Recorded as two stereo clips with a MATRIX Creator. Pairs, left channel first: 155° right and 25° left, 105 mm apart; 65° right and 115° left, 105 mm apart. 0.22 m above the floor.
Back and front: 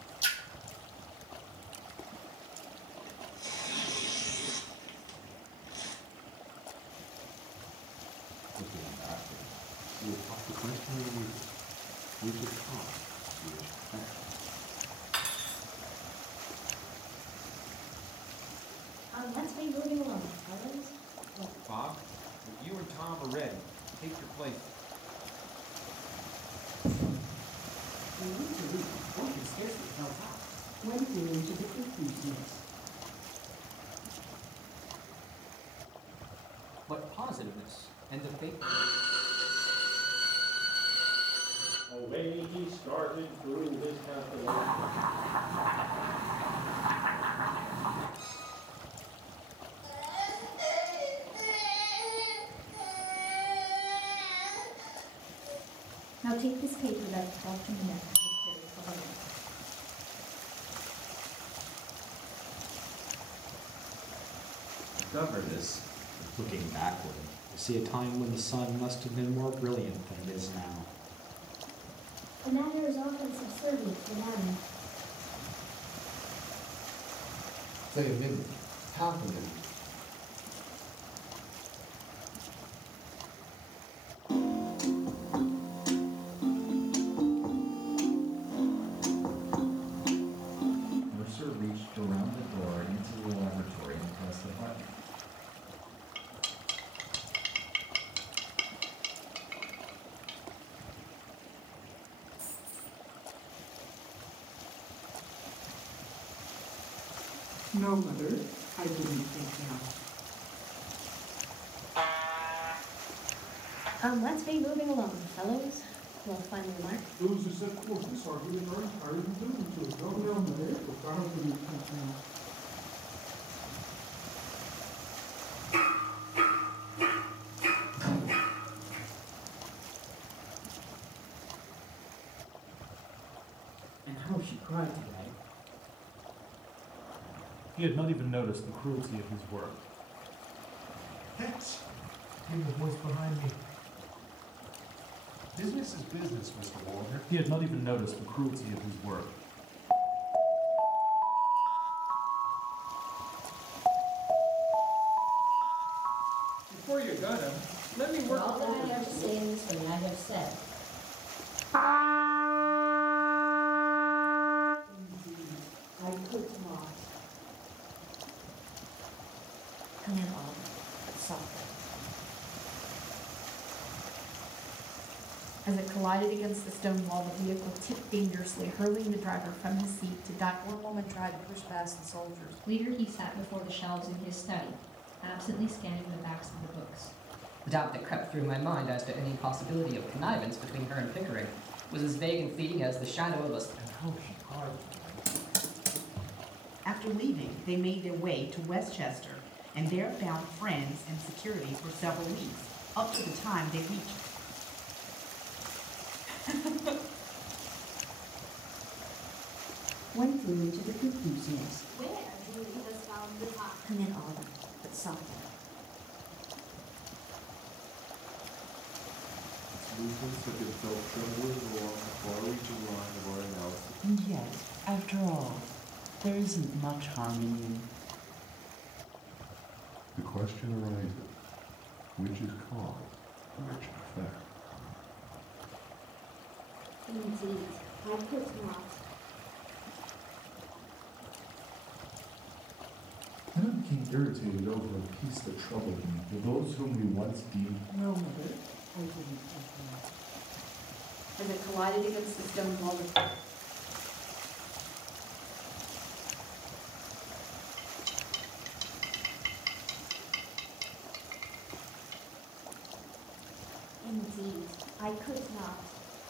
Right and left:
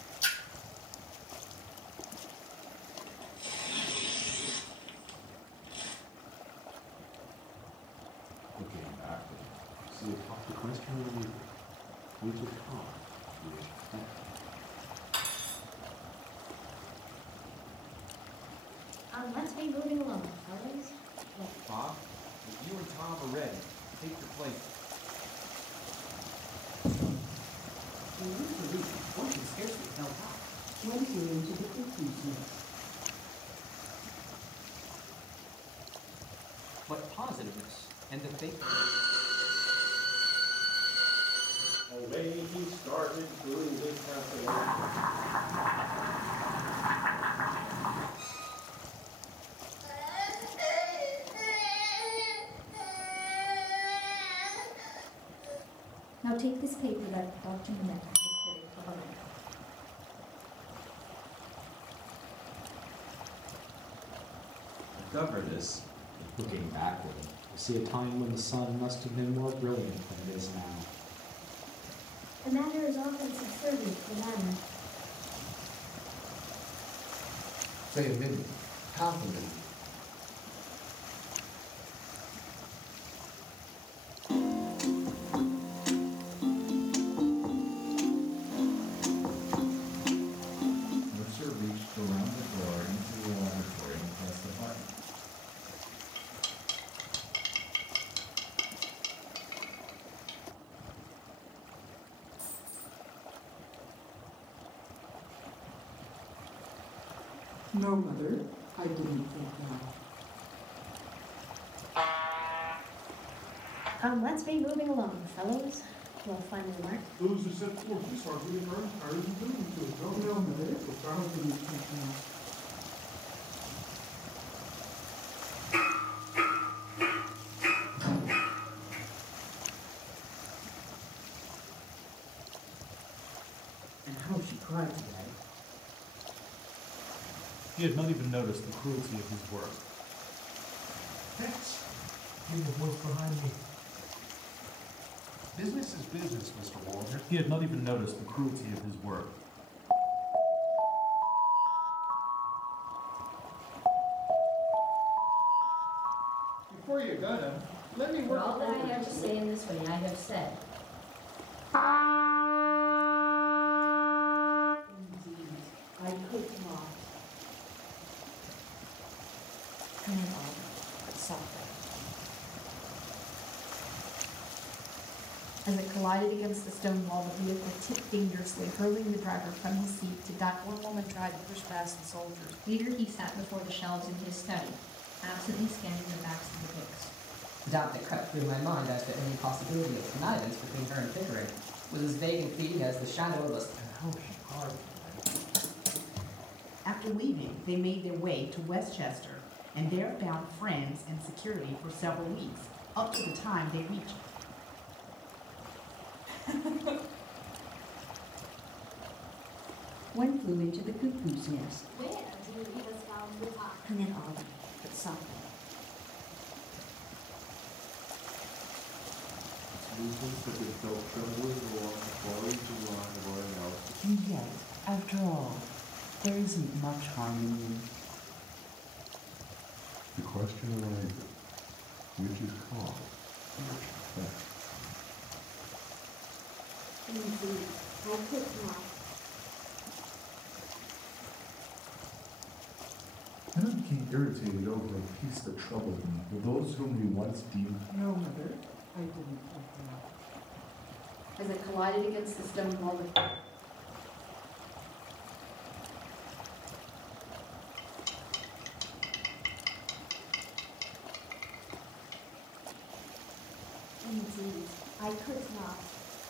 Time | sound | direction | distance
0.2 | a splash | 5° left | 3 m
3.1 | tearing paper | 105° right | 1.0 m
8.6 | a man speaking | 5° right | 1.6 m
10.4 | a man speaking | 90° left | 1.6 m
15.1 | cutlery clinking | 100° left | 1.6 m
19.1 | a woman speaking | 30° left | 2 m
21.7 | a man speaking | 140° left | 1.2 m
26.8 | a thud | 5° right | 1.6 m
28.2 | a man speaking | 35° left | 4.5 m
30.8 | a woman speaking | 15° right | 2.5 m
36.9 | a man speaking | 5° left | 1.2 m
38.6 | a violin | 170° left | 2 m
41.9 | a man speaking | 10° left | 2 m
44.5 | boiling | 5° left | 4 m
48.1 | a squeak | 110° right | 1.4 m
49.8 | a baby crying | 10° left | 2 m
56.2 | a woman speaking | 90° right | 1.4 m
58.1 | a bell | 30° left | 0.8 m
65.0 | a man speaking | 65° left | 2 m
66.4 | a man speaking | 105° left | 1.7 m
72.4 | a woman speaking | 5° left | 3.5 m
77.9 | a man speaking | 10° left | 4.5 m
84.3 | a piano | 150° right | 1.2 m
91.1 | a man speaking | 25° right | 1.5 m
96.2 | cutlery clinking | 45° right | 0.9 m
102.4 | a dropped coin | 35° left | 4.5 m
107.7 | a woman speaking | 95° left | 2.0 m
112.0 | a buzzer | 30° left | 1.8 m
114.0 | a woman speaking | 140° left | 1.0 m
117.2 | a man speaking | 10° left | 3 m
120.1 | a woman speaking | 40° left | 1.6 m
125.7 | hammering | 15° left | 4.5 m
128.0 | a microwave | 80° left | 2.5 m
134.1 | a man speaking | 60° left | 2 m
137.8 | a man speaking | 45° left | 1.2 m
141.3 | a man speaking | 150° left | 3 m
145.6 | a man speaking | 40° left | 1.4 m
147.3 | a man speaking | 125° right | 1.1 m
149.9 | an alarm | 110° left | 0.8 m
156.7 | a woman speaking | 140° left | 2 m
158.3 | a woman speaking | straight ahead | 3 m
161.7 | a trumpet | 30° right | 0.6 m
164.9 | a woman speaking | 40° left | 5 m
170.0 | a woman speaking | 40° right | 1.2 m
175.7 | a woman speaking | 30° right | 1.2 m
180.6 | a woman speaking | 160° right | 1.0 m
182.7 | a woman speaking | 150° right | 1.7 m
187.7 | a man speaking | 100° left | 1.2 m
193.8 | a man speaking | 20° right | 1.2 m
195.2 | typing on a keyboard | 85° left | 1.6 m
196.8 | a woman speaking | 80° right | 2.0 m
203.1 | tapping | 5° left | 4.5 m
206.3 | laughter | 110° left | 1.5 m
210.1 | a woman speaking | 175° left | 1.2 m
211.9 | a woman speaking | 40° right | 1.9 m
213.8 | a woman speaking | straight ahead | 1.3 m
219.7 | a man speaking | 150° left | 2.0 m
224.0 | a woman speaking | 55° right | 0.9 m
230.1 | a man speaking | 140° left | 1.4 m
237.1 | a woman speaking | 30° left | 4.5 m
243.6 | a man speaking | 50° left | 2.5 m
246.3 | a man speaking | 25° right | 1.5 m
247.9 | a woman speaking | 5° left | 4 m
251.4 | a woman speaking | 95° right | 1.7 m
253.2 | a piano | 110° left | 2.0 m
257.8 | cutlery clinking | 20° right | 0.8 m
264.0 | a woman speaking | 90° right | 1.5 m